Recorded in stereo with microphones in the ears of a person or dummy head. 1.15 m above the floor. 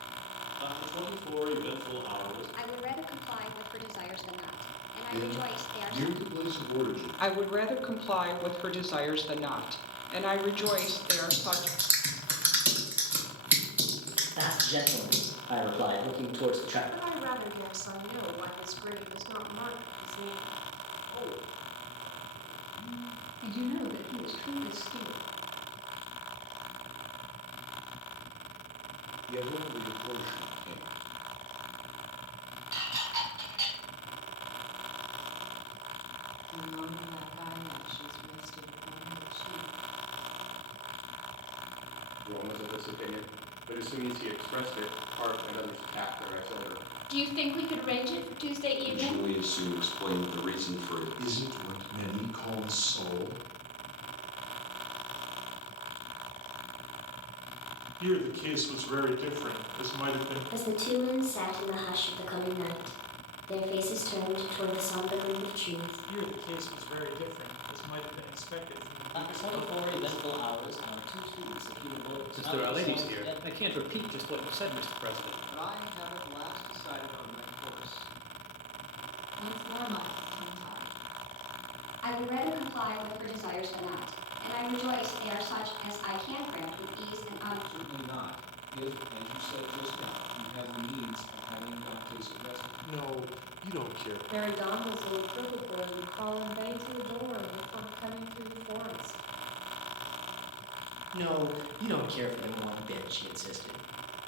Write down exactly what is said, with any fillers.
After twenty-four eventful hours, I would rather comply with her desires than not, and I rejoice they are near the place of origin. I would rather comply with her desires than not, and I rejoice they are such. Fast gentlemen, I replied, looking towards the trap. But I rather guess I know why this grave is not marked with his name. Oh. And you know that he is truly still. He has only a portion of him. The moment that eyelashes rested upon her cheek. Rome was of this opinion, but as soon as he expressed it, Hart and others attacked their ex-elder. Do you think we could arrange it for Tuesday evening? Usually as soon explain the reason for it. Is it what many call soul? Here the case was very different, as might have been. As the two men sat in the hush of the coming night, their faces turned toward the somber gleam of truth. Here the case was very different, as might have been expected from the After twenty-four eventful hours, our two students have been voted. Since there are ladies here, I can't repeat just what you said, Mister President. But I have at last decided on my course. Once more, my sometime. I would rather comply with her desires than not, and I rejoice they are such as I can grant with ease and honesty. Certainly not. If, as you said just now, you have the means of having Dante's arrested. No, you don't care. Mary Donald's little crippled boy would crawl in vain to the door before coming through the forest. No, you don't care for them one bit, she insisted.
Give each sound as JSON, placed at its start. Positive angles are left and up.
{"t": 0.6, "sound": "a man speaking", "side_deg": -35, "distance_m": 0.9}
{"t": 2.6, "sound": "a woman speaking", "side_deg": 40, "distance_m": 0.5}
{"t": 5.1, "sound": "a man speaking", "side_deg": -45, "distance_m": 1.3}
{"t": 7.2, "sound": "a woman speaking", "side_deg": 10, "distance_m": 0.7}
{"t": 10.7, "sound": "typing on a keyboard", "side_deg": -10, "distance_m": 0.8}
{"t": 14.4, "sound": "a man speaking", "side_deg": -35, "distance_m": 0.5}
{"t": 16.9, "sound": "a woman speaking", "side_deg": -85, "distance_m": 0.8}
{"t": 21.1, "sound": "a man speaking", "side_deg": 55, "distance_m": 1.0}
{"t": 23.4, "sound": "a woman speaking", "side_deg": -25, "distance_m": 1.1}
{"t": 29.3, "sound": "a man speaking", "side_deg": -15, "distance_m": 0.6}
{"t": 32.7, "sound": "dishes clattering", "side_deg": -20, "distance_m": 1.4}
{"t": 36.5, "sound": "a woman speaking", "side_deg": 20, "distance_m": 1.0}
{"t": 42.2, "sound": "a man speaking", "side_deg": -40, "distance_m": 0.6}
{"t": 47.1, "sound": "a woman speaking", "side_deg": 30, "distance_m": 1.2}
{"t": 48.9, "sound": "a man speaking", "side_deg": 15, "distance_m": 1.4}
{"t": 51.2, "sound": "a man speaking", "side_deg": -75, "distance_m": 1.4}
{"t": 58.0, "sound": "a man speaking", "side_deg": -10, "distance_m": 1.0}
{"t": 60.5, "sound": "a woman speaking", "side_deg": 20, "distance_m": 1.5}
{"t": 66.1, "sound": "a man speaking", "side_deg": 65, "distance_m": 0.6}
{"t": 69.1, "sound": "a man speaking", "side_deg": 25, "distance_m": 0.7}
{"t": 72.4, "sound": "a man speaking", "side_deg": -10, "distance_m": 0.7}
{"t": 75.5, "sound": "a man speaking", "side_deg": 15, "distance_m": 0.9}
{"t": 79.4, "sound": "a woman speaking", "side_deg": -85, "distance_m": 1.5}
{"t": 82.0, "sound": "a woman speaking", "side_deg": -85, "distance_m": 1.4}
{"t": 87.7, "sound": "a man speaking", "side_deg": 25, "distance_m": 2.5}
{"t": 92.8, "sound": "a man speaking", "side_deg": 30, "distance_m": 0.5}
{"t": 94.3, "sound": "a woman speaking", "side_deg": -55, "distance_m": 1.2}
{"t": 101.1, "sound": "a man speaking", "side_deg": -45, "distance_m": 0.6}